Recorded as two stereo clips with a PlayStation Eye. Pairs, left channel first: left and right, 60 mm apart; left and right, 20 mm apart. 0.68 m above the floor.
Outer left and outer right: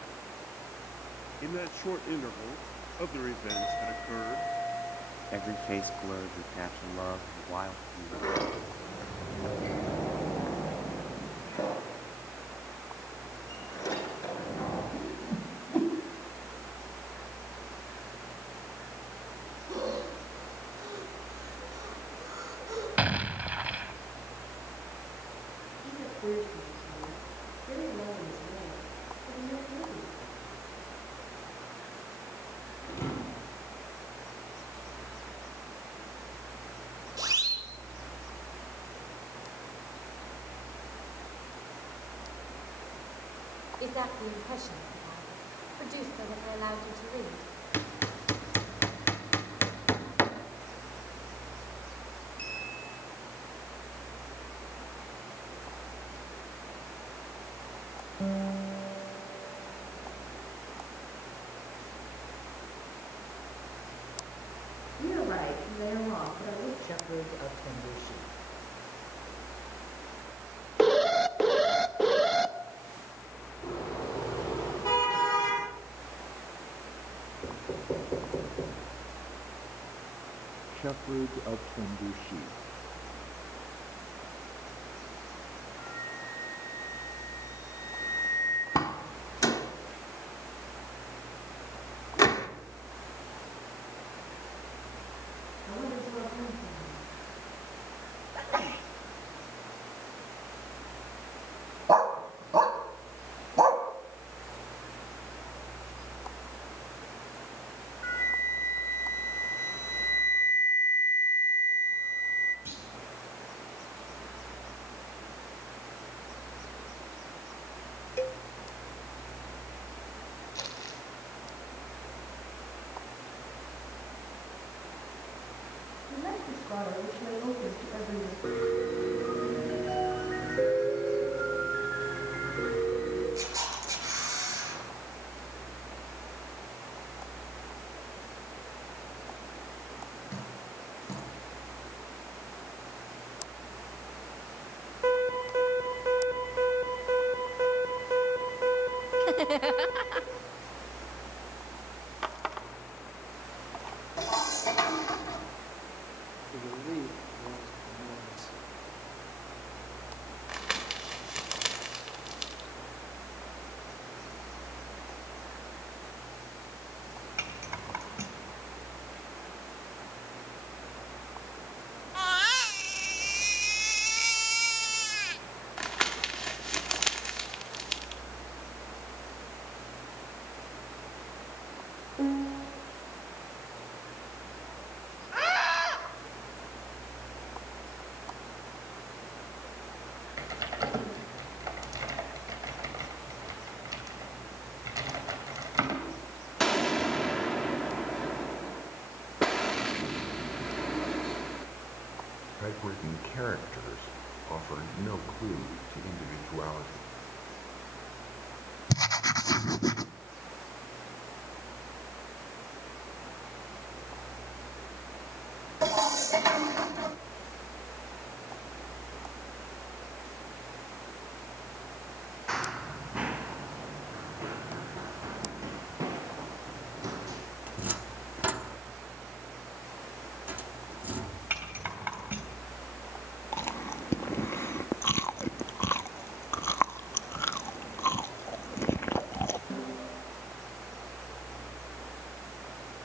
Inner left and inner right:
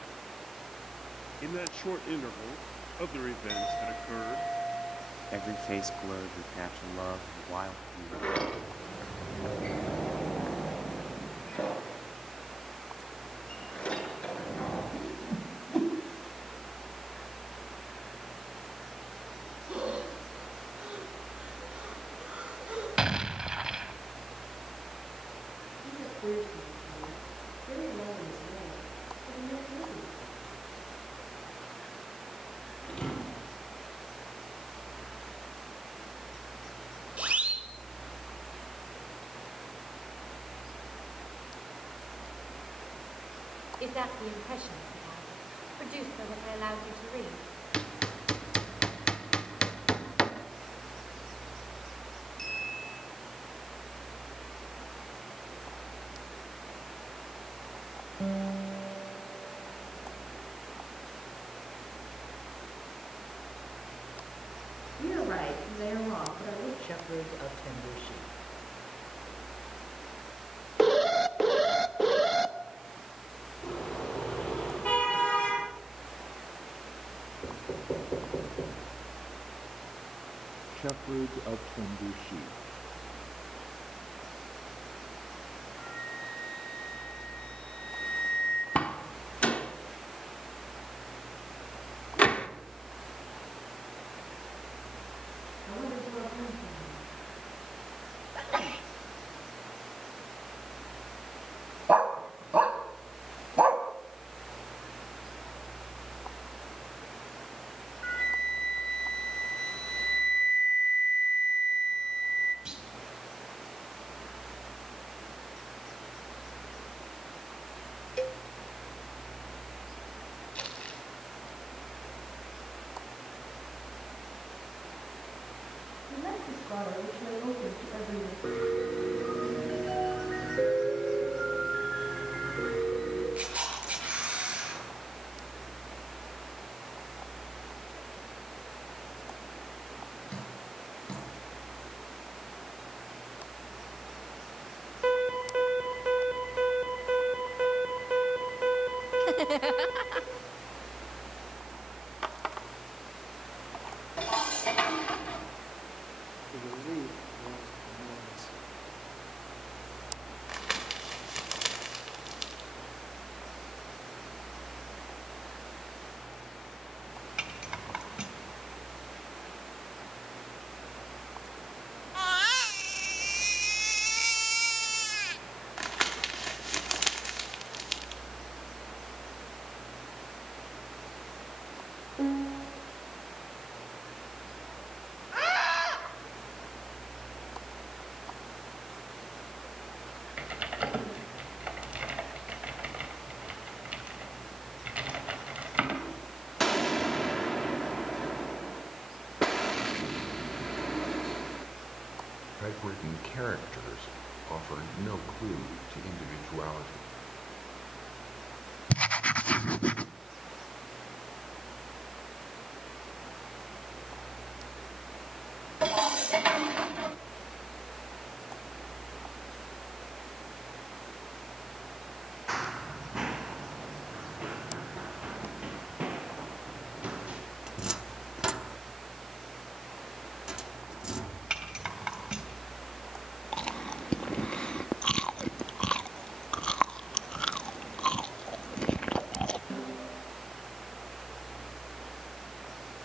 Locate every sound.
1.4 s a man speaking: 45° left (ahead or behind), 0.8 m
3.5 s a clink: 90° left, 9 m
5.3 s a man speaking: 25° left (ahead or behind), 0.8 m
8.1 s a sliding door: 65° left (ahead or behind), 9 m
14.9 s a whoosh: 25° left (ahead or behind), 3 m
19.7 s breathing: 70° right (ahead or behind), 3.5 m
23.0 s an explosion: 25° right (ahead or behind), 1.1 m
25.8 s a woman speaking: 10° left (ahead or behind), 9 m
32.8 s a thud: 45° left (ahead or behind), 8.5 m
37.2 s a siren: 75° right (ahead or behind), 3.5 m
43.8 s a woman speaking: 70° right (ahead or behind), 3 m
47.7 s hammering: 35° left (ahead or behind), 1.1 m
52.4 s a clink: 20° left (ahead or behind), 9.5 m
58.2 s a guitar: 30° left (ahead or behind), 1.7 m
65.0 s a woman speaking: 70° left (ahead or behind), 9 m
66.8 s a man speaking: 65° left (ahead or behind), 2.5 m
70.8 s an alarm: 5° left (ahead or behind), 1.1 m
73.6 s a car horn: 75° left (ahead or behind), 8 m
77.4 s knocking: 15° left (ahead or behind), 1.4 m
80.7 s a man speaking: 30° right (ahead or behind), 0.9 m
85.8 s a flute: 60° left (ahead or behind), 5.5 m
88.8 s a door slam: 65° left (ahead or behind), 1.4 m
95.7 s a woman speaking: 40° left (ahead or behind), 8 m
98.3 s a sneeze: 45° right (ahead or behind), 1.3 m
101.9 s a dog barking: 85° right, 1.9 m
108.0 s a flute: 40° left (ahead or behind), 1.0 m
112.7 s a clunk: 40° right (ahead or behind), 5 m
118.2 s a cowbell: 40° left (ahead or behind), 0.5 m
120.5 s crumpling: 65° left (ahead or behind), 4.5 m
126.1 s a woman speaking: 15° right (ahead or behind), 5.5 m
128.4 s a piano: 25° left (ahead or behind), 9 m
133.4 s a camera shutter: 65° right (ahead or behind), 9 m
140.3 s dripping: 50° left (ahead or behind), 8 m
145.0 s an alarm: 55° right (ahead or behind), 4.5 m
149.2 s laughter: 10° right (ahead or behind), 0.7 m
152.2 s a running tap: centre (ahead or behind), 1.2 m
154.2 s dishes clattering: 65° left (ahead or behind), 1.3 m
156.5 s a man speaking: 5° right (ahead or behind), 1.8 m
160.5 s crumpling: 10° right (ahead or behind), 3 m
167.4 s a rattle: 45° right (ahead or behind), 1.8 m
172.2 s a baby crying: centre (ahead or behind), 0.7 m
175.8 s crumpling: 10° left (ahead or behind), 1.8 m
182.2 s a piano: 40° right (ahead or behind), 2.5 m
185.3 s a scream: centre (ahead or behind), 4.5 m
190.4 s typing on a keyboard: 70° right (ahead or behind), 3 m
196.6 s an explosion: 10° left (ahead or behind), 1.5 m
202.6 s a man speaking: 40° left (ahead or behind), 1.9 m
208.9 s writing: 75° left (ahead or behind), 0.5 m
215.8 s dishes clattering: 55° right (ahead or behind), 0.8 m
222.5 s running footsteps: 5° left (ahead or behind), 1.5 m; by 227.4 s 65° right (ahead or behind), 5.5 m
227.7 s a cupboard door: 30° right (ahead or behind), 1.1 m
231.5 s a rattle: 30° right (ahead or behind), 2.5 m
233.5 s chewing: 40° left (ahead or behind), 0.6 m
239.7 s a snare drum: 70° left (ahead or behind), 8.5 m